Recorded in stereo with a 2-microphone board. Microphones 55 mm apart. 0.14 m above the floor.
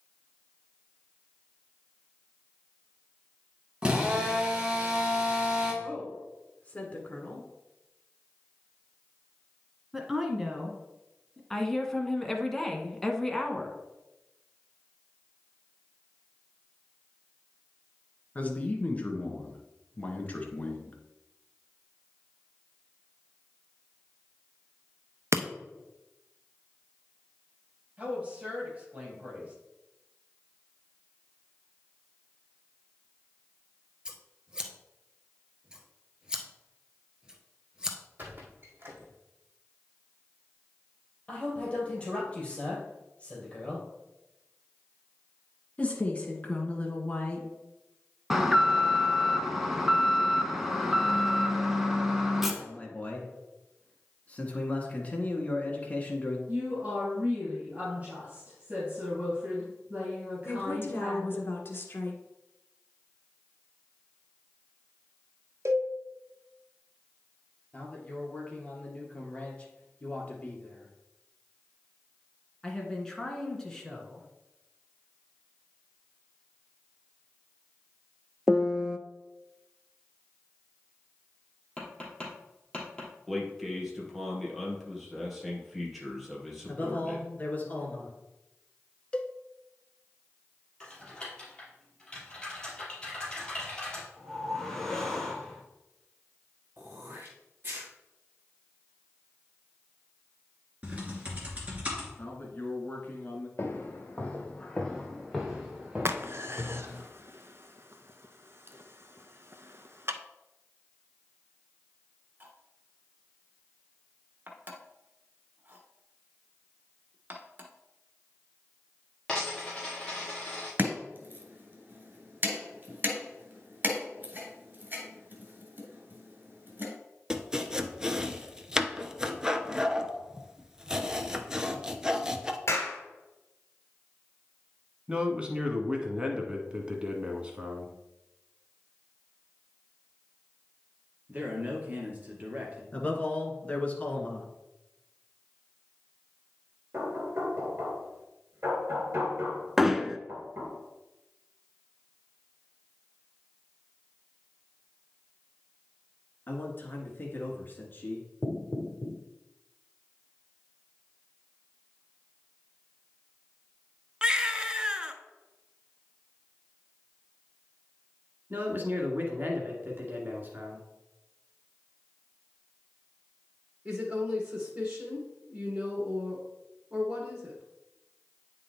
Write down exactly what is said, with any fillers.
Oh, said the colonel. But I know. I hear from him every day, every hour. As the evening drew on, my interest waned. How absurd, exclaimed Grace. I hope I don't interrupt you, sir, said the girl. His face had grown a little white. My boy, since we must continue your education during... You are really unjust, said Sir Wilfrid, laying a kind hand... The appointed hour was about to strike. Now that you're working on the Newcomb Ranch, you ought to be there. I have been trying to show. Blake gazed upon the unpossessing features of his subordinate. Above all, there was Alma. Now that you're working on the... No, it was near the width and end of it that the dead man was found. There are no cannons to direct it. Above all, there was Alma. I want time to think it over, said she. No, it was near the width and end of it that the dead man was found. Is it only suspicion, you know, or or what is it?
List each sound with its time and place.
3.8 s a drill: 15° right (ahead or behind), 2 m
5.8 s a woman speaking: 30° left (ahead or behind), 1.5 m
9.9 s a woman speaking: 5° right (ahead or behind), 1.4 m
11.5 s a woman speaking: 10° left (ahead or behind), 1.0 m
18.4 s a man speaking: 30° left (ahead or behind), 1.4 m
25.3 s breaking glass: 65° right (ahead or behind), 0.8 m
28.0 s a woman speaking: 30° right (ahead or behind), 4 m
34.0 s scissors: 15° right (ahead or behind), 1.0 m
38.2 s a squeak: 40° right (ahead or behind), 2 m
41.3 s a man speaking: 25° left (ahead or behind), 3 m
45.8 s a woman speaking: 25° left (ahead or behind), 1.6 m
48.3 s an alarm: 5° right (ahead or behind), 1.0 m
52.6 s a man speaking: 30° left (ahead or behind), 1.6 m
56.5 s a woman speaking: 30° right (ahead or behind), 3.5 m
60.5 s a woman speaking: 45° left (ahead or behind), 1.5 m
65.7 s a cowbell: 60° right (ahead or behind), 1.1 m
67.7 s a man speaking: 25° left (ahead or behind), 2.5 m
72.6 s a man speaking: 10° left (ahead or behind), 1.9 m
78.5 s a piano: 15° right (ahead or behind), 0.5 m
81.8 s tapping: 20° left (ahead or behind), 3 m
83.3 s a man speaking: centre (ahead or behind), 2.5 m
86.7 s a man speaking: 35° left (ahead or behind), 2.5 m
89.1 s a cowbell: 20° left (ahead or behind), 0.5 m
90.8 s typing on a keyboard: 15° left (ahead or behind), 3 m
94.2 s a whoosh: 10° left (ahead or behind), 1.7 m
96.8 s throat clearing: 45° right (ahead or behind), 1.9 m
100.8 s typing on a keyboard: 25° right (ahead or behind), 2.5 m
102.2 s a man speaking: 35° left (ahead or behind), 2.0 m
103.6 s footsteps: 45° left (ahead or behind), 2 m; by 107.0 s 35° right (ahead or behind), 3.5 m
106.0 s a crack: 55° right (ahead or behind), 0.6 m
112.4 s cutlery clinking: 40° right (ahead or behind), 1.3 m
119.3 s a dropped coin: 5° left (ahead or behind), 3.5 m
120.8 s chopping: 40° right (ahead or behind), 2.5 m
127.3 s chopping: 15° right (ahead or behind), 0.6 m
132.7 s a clap: 60° left (ahead or behind), 1.9 m
135.1 s a man speaking: 20° right (ahead or behind), 1.1 m
141.3 s a man speaking: 35° right (ahead or behind), 2.5 m
142.9 s a man speaking: 25° left (ahead or behind), 1.6 m
146.9 s knocking: 50° right (ahead or behind), 2 m
149.8 s hammering: 5° right (ahead or behind), 0.6 m
156.5 s a man speaking: 45° left (ahead or behind), 1.8 m
158.4 s knocking: 25° left (ahead or behind), 1.1 m
164.2 s a baby crying: 15° right (ahead or behind), 0.6 m
168.5 s a man speaking: 40° right (ahead or behind), 1.7 m
173.8 s a woman speaking: 25° right (ahead or behind), 1.5 m